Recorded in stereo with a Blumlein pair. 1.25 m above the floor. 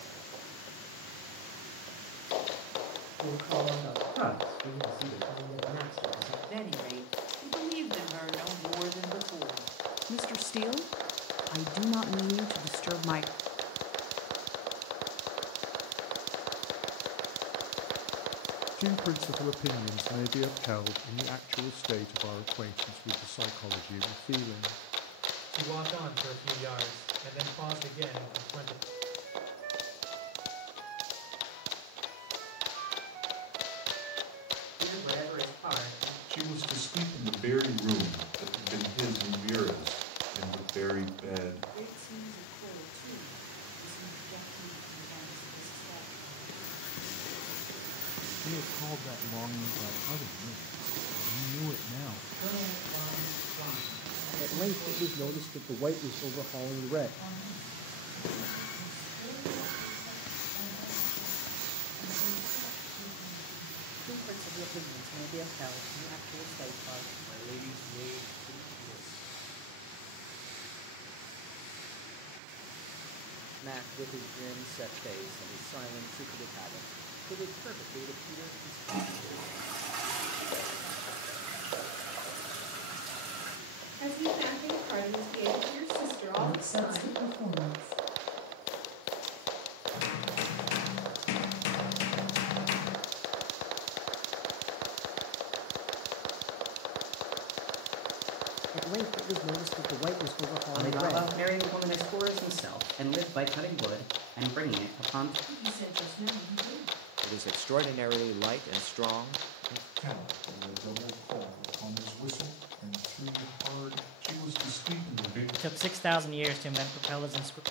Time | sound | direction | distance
3.2 | a woman speaking | 60° right | 3.5 m
6.5 | a woman speaking | 15° right | 2.5 m
10.1 | a woman speaking | 35° left | 0.8 m
18.8 | a man speaking | 45° left | 0.5 m
25.5 | a man speaking | 40° right | 6 m
28.9 | a flute | 45° right | 4.5 m
34.8 | a man speaking | 65° right | 3.5 m
36.3 | a man speaking | 40° right | 3.5 m
41.7 | a woman speaking | 60° right | 3.5 m
48.4 | a man speaking | 15° left | 1.0 m
52.4 | a man speaking | 65° right | 7 m
54.4 | a man speaking | 15° right | 0.8 m
57.2 | a woman speaking | 65° right | 7 m
64.0 | a man speaking | 35° right | 2 m
67.2 | a man speaking | straight ahead | 2 m
73.6 | a man speaking | 25° right | 1.3 m
78.9 | a toilet flushing | 40° right | 6 m
84.0 | a woman speaking | 60° right | 4.5 m
86.4 | a woman speaking | 65° right | 6.5 m
89.9 | hammering | 50° left | 0.9 m
98.7 | a man speaking | 30° left | 0.8 m
100.7 | a man speaking | 45° right | 2 m
105.5 | a woman speaking | 70° right | 5.5 m
107.2 | a man speaking | 55° right | 0.6 m
110.0 | a man speaking | 60° right | 6.5 m
114.2 | a man speaking | 45° right | 5.5 m
115.5 | a man speaking | 10° right | 1.3 m